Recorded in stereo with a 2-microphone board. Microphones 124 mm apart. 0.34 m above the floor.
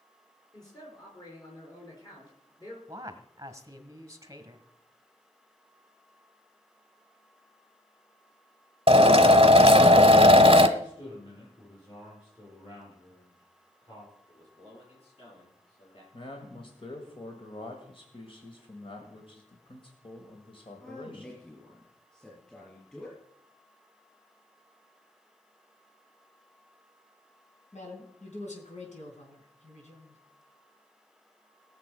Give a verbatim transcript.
Instead of operating on their own account, they're... Why? Asked the amused trader. Stood a minute with his arms still around her and coughed. It was blowing and snowing, so that... Man must therefore derive his species from that which is the principle of this operation. I'll make you one, said Johnny. Do it. Madam, you do us a great deal of honor, he rejoined.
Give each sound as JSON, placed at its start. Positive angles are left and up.
{"t": 0.5, "sound": "a man speaking", "side_deg": 35, "distance_m": 5.0}
{"t": 2.9, "sound": "a woman speaking", "side_deg": -25, "distance_m": 1.7}
{"t": 8.9, "sound": "a drill", "side_deg": -50, "distance_m": 0.9}
{"t": 10.8, "sound": "a man speaking", "side_deg": 35, "distance_m": 8.0}
{"t": 14.3, "sound": "a man speaking", "side_deg": 50, "distance_m": 7.5}
{"t": 16.1, "sound": "a man speaking", "side_deg": 45, "distance_m": 2.0}
{"t": 20.8, "sound": "a man speaking", "side_deg": 10, "distance_m": 5.5}
{"t": 27.7, "sound": "a man speaking", "side_deg": 70, "distance_m": 4.0}